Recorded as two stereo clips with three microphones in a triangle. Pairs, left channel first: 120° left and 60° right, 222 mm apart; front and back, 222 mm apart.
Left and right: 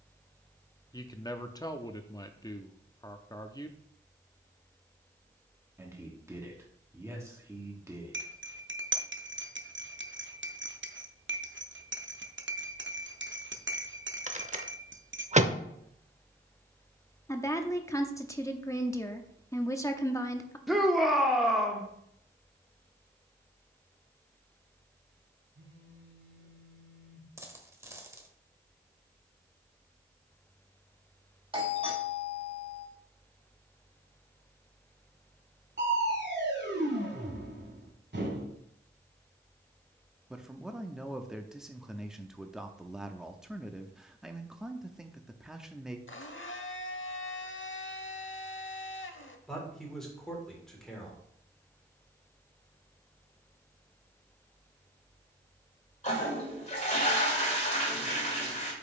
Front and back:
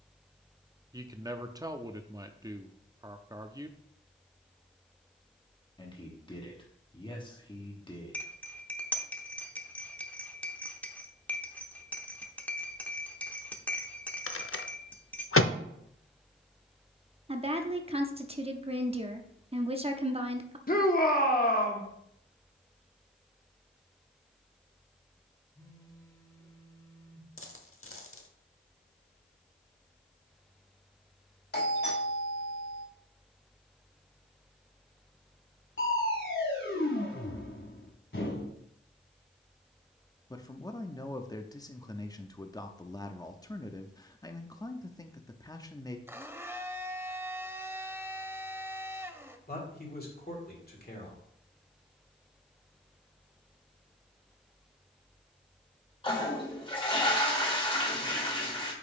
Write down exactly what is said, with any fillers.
You can never tell what it might do, Park argued. And he did it. Yes, he did. A badly constituted grandeur, in which are combined Guam! But from what I know of their disinclination to adopt the latter alternative, I am inclined to think that the passion may... But he was courtly to Carol.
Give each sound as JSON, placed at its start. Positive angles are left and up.
{"t": 0.9, "sound": "a man speaking", "azimuth_deg": 150, "distance_m": 0.6}
{"t": 5.8, "sound": "a man speaking", "azimuth_deg": -5, "distance_m": 1.1}
{"t": 8.1, "sound": "cutlery clinking", "azimuth_deg": -80, "distance_m": 0.6}
{"t": 14.3, "sound": "a rattle", "azimuth_deg": -5, "distance_m": 0.5}
{"t": 17.3, "sound": "a woman speaking", "azimuth_deg": 180, "distance_m": 0.7}
{"t": 20.7, "sound": "a shout", "azimuth_deg": 30, "distance_m": 0.8}
{"t": 25.6, "sound": "a phone buzzing", "azimuth_deg": -75, "distance_m": 1.9}
{"t": 27.4, "sound": "a dropped coin", "azimuth_deg": 15, "distance_m": 1.0}
{"t": 31.5, "sound": "a doorbell", "azimuth_deg": -5, "distance_m": 1.6}
{"t": 35.8, "sound": "crushing", "azimuth_deg": -25, "distance_m": 1.2}
{"t": 40.3, "sound": "a man speaking", "azimuth_deg": 20, "distance_m": 0.6}
{"t": 46.1, "sound": "a blender", "azimuth_deg": 100, "distance_m": 0.7}
{"t": 49.5, "sound": "a man speaking", "azimuth_deg": 30, "distance_m": 2.0}
{"t": 56.0, "sound": "a toilet flushing", "azimuth_deg": 65, "distance_m": 1.7}